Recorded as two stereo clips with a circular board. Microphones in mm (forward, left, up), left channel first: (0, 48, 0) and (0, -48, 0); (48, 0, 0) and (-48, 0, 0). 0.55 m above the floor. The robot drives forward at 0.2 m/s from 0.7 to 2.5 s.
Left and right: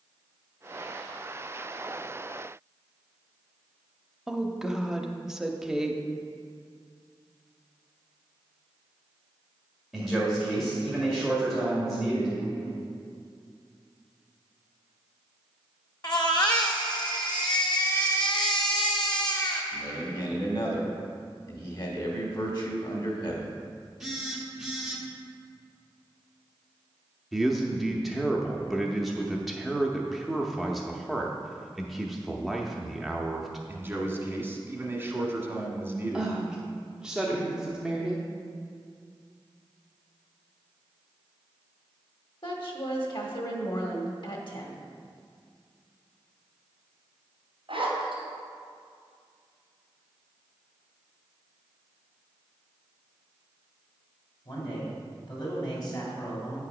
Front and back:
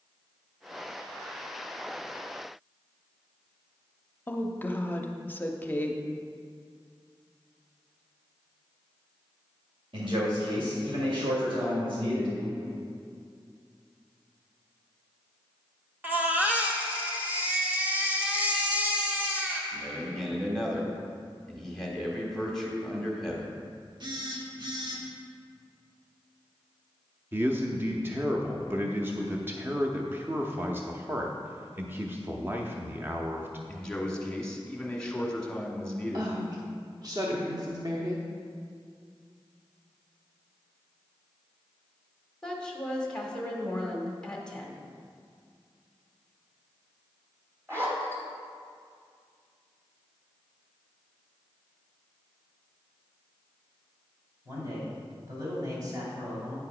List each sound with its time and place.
4.3 s a woman speaking: 15° right, 0.6 m
9.9 s a man speaking: straight behind, 2.5 m
16.0 s a baby crying: 110° left, 1.0 m
19.7 s a man speaking: 85° left, 1.7 m
24.0 s a phone buzzing: straight behind, 1.3 m
27.3 s a man speaking: straight behind, 0.6 m
33.7 s a man speaking: 70° right, 1.2 m
36.1 s a woman speaking: 170° right, 0.9 m
42.4 s a woman speaking: 80° left, 1.4 m
47.7 s a zipper: 115° right, 2.5 m
54.5 s a man speaking: 130° left, 3 m